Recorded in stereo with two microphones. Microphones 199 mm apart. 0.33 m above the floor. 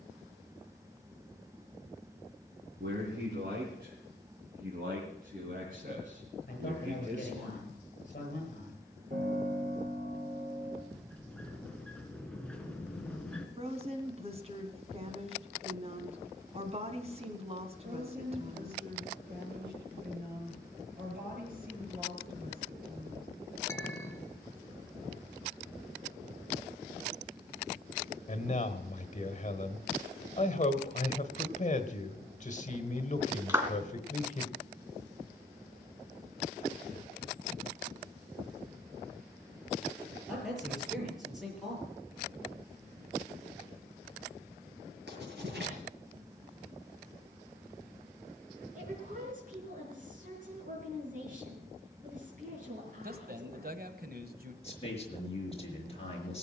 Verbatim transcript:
where he liked, he liked to access. I thought that was this one. So I went on. Frozen, blistered, famished, benumbed, our bodies seemed lost to us at times. Blistered, famished, benumbed, our bodies seemed lost to us at times. And now, my dear Helen, I hope I have prepared you to see me looking perfectly clean. I've had some experience in Saint Paul. It requires people of a certain organization with a spiritual eye. Just then, the dugout canoes drew. Spacemen used it in time.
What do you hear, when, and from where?
2.8 s a man speaking: 65° right (ahead or behind), 4 m; by 7.5 s 45° right (ahead or behind), 6 m
6.5 s a man speaking: 45° left (ahead or behind), 8.5 m
9.1 s a piano: 45° right (ahead or behind), 6 m
10.9 s a sliding door: 5° left (ahead or behind), 2 m
13.6 s a woman speaking: 35° right (ahead or behind), 2.5 m
17.8 s a woman speaking: 55° right (ahead or behind), 7 m
23.7 s a clink: 15° left (ahead or behind), 2.5 m
28.3 s a man speaking: 40° left (ahead or behind), 1.5 m
33.5 s a clap: 15° right (ahead or behind), 2 m
40.3 s a man speaking: centre (ahead or behind), 7 m
45.1 s writing: 65° right (ahead or behind), 6 m
48.8 s a woman speaking: 45° right (ahead or behind), 5 m
53.0 s a man speaking: 55° right (ahead or behind), 1.5 m
54.6 s a man speaking: 30° left (ahead or behind), 5 m